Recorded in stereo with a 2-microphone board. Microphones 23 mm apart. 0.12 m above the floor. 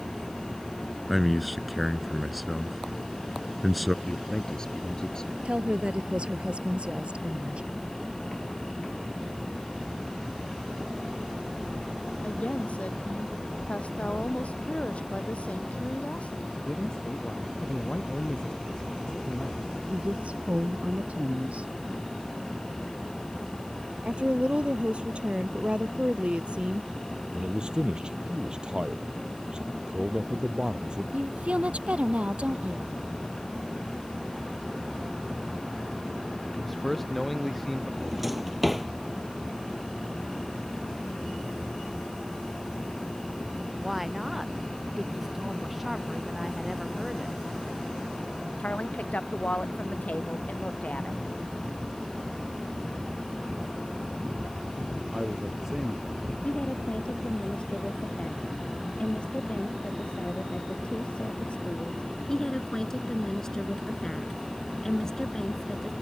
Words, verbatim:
I'm used to caring for myself. And so you think it's music. Tell her that it was her husband's last image. Again, said he, hast thou almost perished by the same curiosity? Witness a wife having one only Edith's home on the Thames. After a little the host returned, but rather hurriedly it seemed. When it was finished, he was tired, so he curled up at the bottom. So you feel much better now, don't you? His first knowingly seen before. Why not? Dicky's tone was sharper than I had ever heard it. Tarling picked up the wallet from the table and looked at it. I was at the same. We had acquainted the minister with the fact, and Mister Bent had decided that the two self-excluded. He had acquainted the minister with the fact, and Mister Banks had decided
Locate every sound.
1.1 s a man speaking: centre (ahead or behind)
4.0 s a man speaking: 30° left (ahead or behind)
5.5 s a woman speaking: 55° right (ahead or behind)
12.2 s a woman speaking: 75° left (ahead or behind)
16.6 s a man speaking: 35° left (ahead or behind)
19.9 s a woman speaking: 75° right (ahead or behind)
24.0 s a woman speaking: 55° right (ahead or behind)
27.3 s a man speaking: 35° right (ahead or behind)
31.1 s a woman speaking: 65° right (ahead or behind)
36.5 s a man speaking: 5° left (ahead or behind)
38.0 s a drawer: 5° right (ahead or behind)
43.8 s a woman speaking: 10° right (ahead or behind)
48.6 s a woman speaking: 80° left
55.1 s a man speaking: 25° right (ahead or behind)
56.4 s a woman speaking: 55° left (ahead or behind)
62.3 s a woman speaking: 25° left (ahead or behind)